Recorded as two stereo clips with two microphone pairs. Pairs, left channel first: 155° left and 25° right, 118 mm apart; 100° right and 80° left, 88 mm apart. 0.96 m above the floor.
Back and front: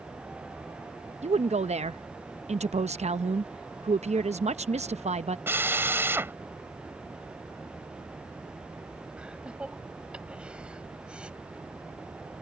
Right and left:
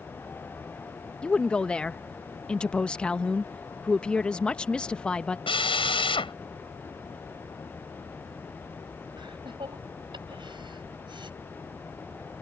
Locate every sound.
1.2 s a woman speaking: 25° right
5.5 s a drill: 100° right
9.2 s laughter: 55° left